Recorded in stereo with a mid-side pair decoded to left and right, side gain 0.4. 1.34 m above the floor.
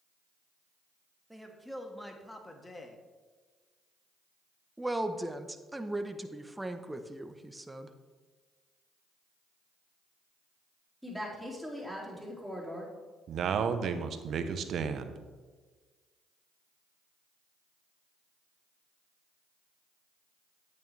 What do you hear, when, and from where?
1.3 s a man speaking: 5° right, 1.9 m; by 3.0 s 30° left, 1.6 m
4.8 s a woman speaking: 10° right, 0.8 m
11.0 s a woman speaking: straight ahead, 4 m
13.3 s a man speaking: 65° right, 0.8 m